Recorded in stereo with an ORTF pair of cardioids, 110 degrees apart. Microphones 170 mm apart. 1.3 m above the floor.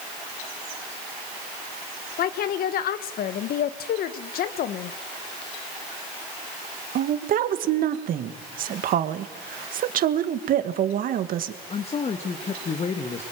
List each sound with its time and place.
2.2 s a woman speaking: 60° left, 0.9 m
7.0 s a woman speaking: 60° right, 1.6 m
11.7 s a man speaking: 35° left, 1.6 m